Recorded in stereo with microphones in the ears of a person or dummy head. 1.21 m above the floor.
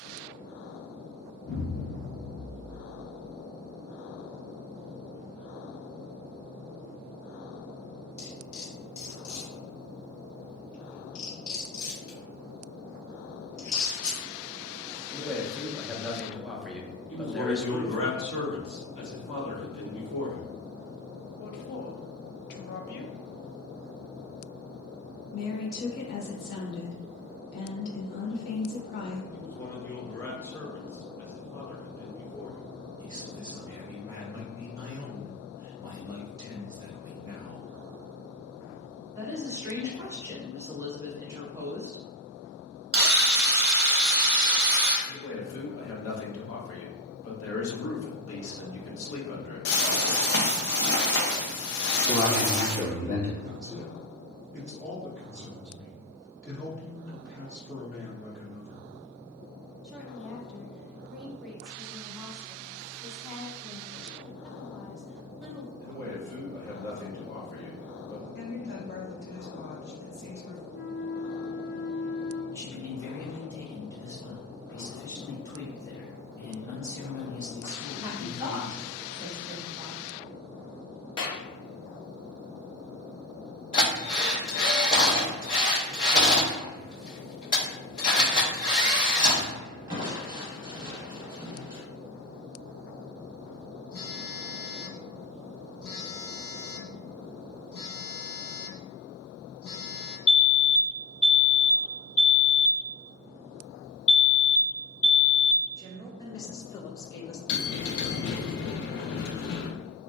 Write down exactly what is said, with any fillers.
Where is your corrupt servants, as his father had been before him? What for? To rob you? Mary took it as it sounded, and in unfeigned surprise, it was one of your corrupt servants, as his father had been before him. Yes, this very man might be my own. My life tends that way now. That is a strange question, Miss Elizabeth interposed. In the way of food, I have nothing to offer you. But there is a roof at least, and you can sleep under it. Well, I can show you then. It's all that concerns me. To help you to pass for a man like another. Shortly after, Green Breeks was in the hospital. His head came, otherwise, little. In the way of food, I have nothing to offer you. But Henry Dunbar looked at his watch and sees her. She could be very entertained as well. Be sufficiently twig there. And unceremoniously sweet. Happy thought, says Grandpa.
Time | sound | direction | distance
1.4 | an explosion | 50° left (ahead or behind) | 0.9 m
8.2 | cutlery clinking | 80° left | 1.4 m
15.1 | a man speaking | 5° left (ahead or behind) | 0.5 m
17.1 | a man speaking | 30° left (ahead or behind) | 1.8 m
21.4 | a woman speaking | 60° left (ahead or behind) | 0.7 m
25.3 | a woman speaking | 60° left (ahead or behind) | 1.0 m
29.3 | a man speaking | 15° left (ahead or behind) | 0.8 m
33.0 | a man speaking | 25° right (ahead or behind) | 0.9 m
39.1 | a woman speaking | 20° right (ahead or behind) | 0.8 m
42.9 | a drill | 50° right (ahead or behind) | 0.7 m
45.1 | a man speaking | 85° left | 1.0 m
49.6 | a whoosh | 70° left (ahead or behind) | 0.7 m
52.1 | a man speaking | 45° left (ahead or behind) | 1.7 m
53.4 | a man speaking | 5° left (ahead or behind) | 0.7 m
59.8 | a woman speaking | centre (ahead or behind) | 0.8 m
65.8 | a man speaking | 15° left (ahead or behind) | 1.2 m
68.3 | a woman speaking | 50° left (ahead or behind) | 1.5 m
70.7 | a flute | 55° left (ahead or behind) | 0.7 m
72.5 | a man speaking | 15° left (ahead or behind) | 1.1 m
78.0 | a woman speaking | 25° right (ahead or behind) | 1.1 m
81.2 | a clap | 25° left (ahead or behind) | 0.8 m
83.7 | a drill | 35° left (ahead or behind) | 1.8 m
89.9 | crushing | 15° right (ahead or behind) | 1.0 m
93.9 | a phone buzzing | 50° left (ahead or behind) | 1.0 m
100.3 | a fire alarm | 45° left (ahead or behind) | 1.5 m
105.8 | a woman speaking | 15° left (ahead or behind) | 0.5 m
107.5 | a bell | 55° left (ahead or behind) | 0.6 m